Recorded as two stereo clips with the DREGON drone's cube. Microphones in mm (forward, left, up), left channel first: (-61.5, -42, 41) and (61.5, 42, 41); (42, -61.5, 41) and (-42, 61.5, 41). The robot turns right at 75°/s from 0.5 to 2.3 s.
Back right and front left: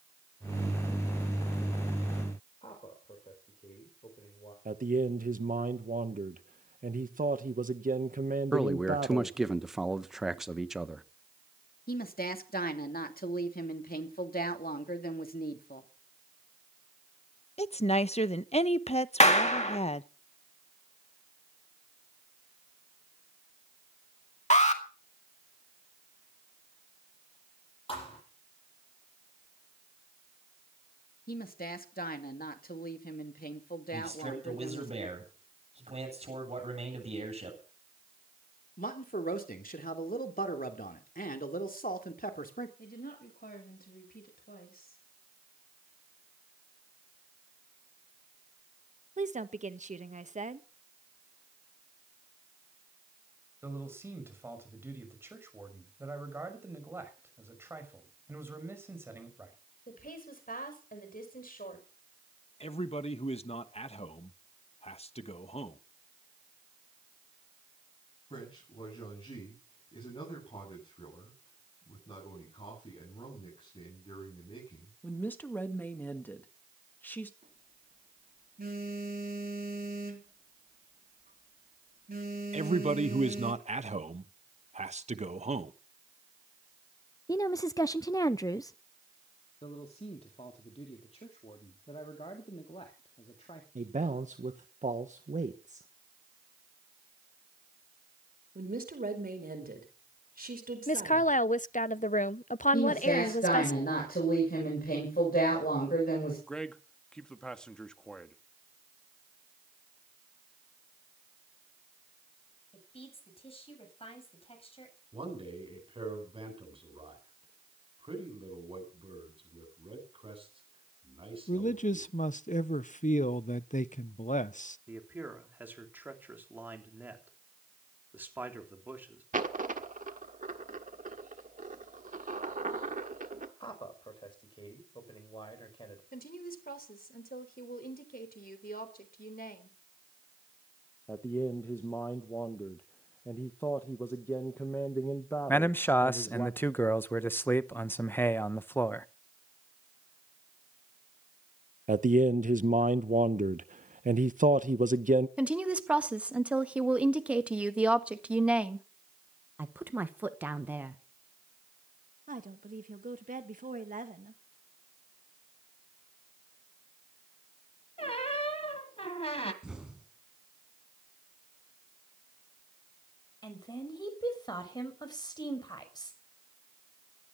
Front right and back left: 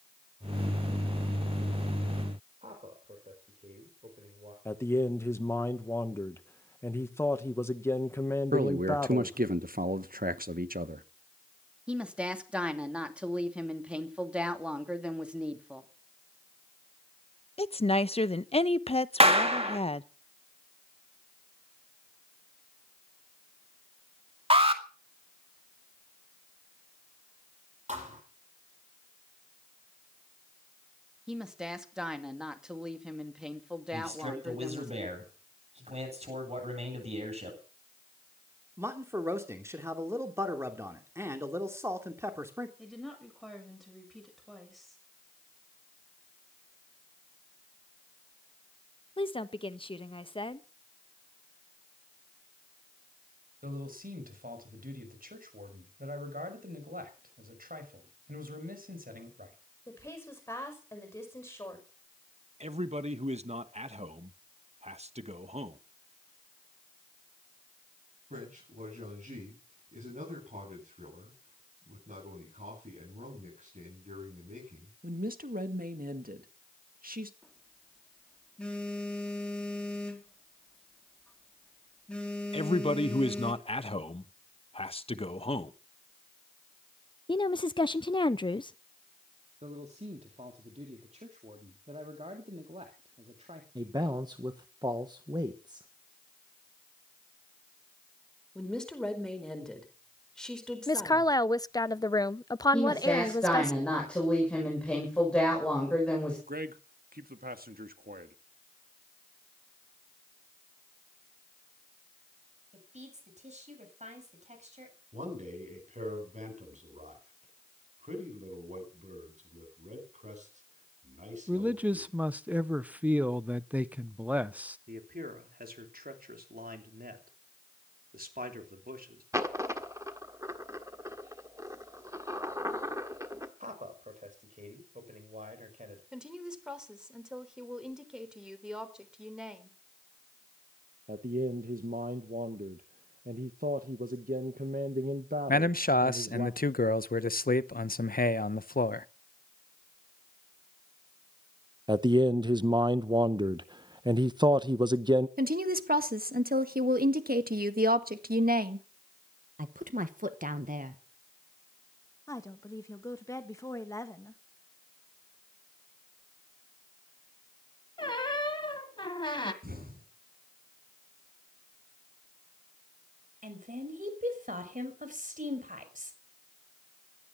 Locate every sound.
2.6 s a man speaking: 165° left, 4 m
4.7 s a man speaking: 15° left, 1.4 m
8.5 s a man speaking: 120° left, 1.2 m
11.9 s a woman speaking: 155° right, 2.5 m
17.6 s a woman speaking: 105° right, 0.6 m
19.2 s a clap: 170° left, 1.9 m
24.5 s an alarm: 175° left, 2 m
27.9 s a thud: 160° left, 8 m
31.3 s a woman speaking: 150° right, 2.5 m
33.9 s a man speaking: 80° left, 8.5 m
38.8 s a man speaking: 165° right, 2.5 m
42.8 s a woman speaking: 145° right, 8 m
49.2 s a woman speaking: straight ahead, 1.1 m
53.6 s a man speaking: 110° left, 5.5 m
59.9 s a woman speaking: 130° right, 6.5 m
62.6 s a man speaking: 165° left, 1.2 m
68.3 s a man speaking: 165° left, 9.5 m
75.0 s a woman speaking: 135° left, 2 m
77.4 s a phone buzzing: 25° left, 3.5 m
82.5 s a man speaking: 5° right, 1.2 m
87.3 s a woman speaking: 90° right, 0.6 m
89.6 s a man speaking: 165° left, 2 m
93.8 s a man speaking: 65° left, 1.4 m
98.5 s a woman speaking: 30° left, 4.5 m
100.9 s a woman speaking: 120° right, 0.5 m
102.7 s a woman speaking: 140° right, 6.5 m
106.5 s a man speaking: 130° left, 1.6 m
112.7 s a woman speaking: 165° left, 7 m
115.1 s a man speaking: 85° left, 9.5 m
121.5 s a man speaking: 160° right, 0.7 m
124.9 s a man speaking: 110° left, 3.5 m
129.3 s a dropped coin: 55° left, 1.6 m
133.6 s a man speaking: 160° left, 5.5 m
136.1 s a woman speaking: 150° right, 3.5 m
141.1 s a man speaking: 140° left, 1.2 m
145.5 s a man speaking: 70° right, 0.7 m
151.9 s a man speaking: 65° left, 0.6 m
155.4 s a woman speaking: 115° left, 1.6 m
159.6 s a woman speaking: 110° left, 1.3 m
162.3 s a woman speaking: 15° left, 1.9 m
168.0 s a squeak: 105° right, 1.7 m
169.6 s an explosion: 120° left, 4.5 m
173.4 s a woman speaking: 150° left, 5 m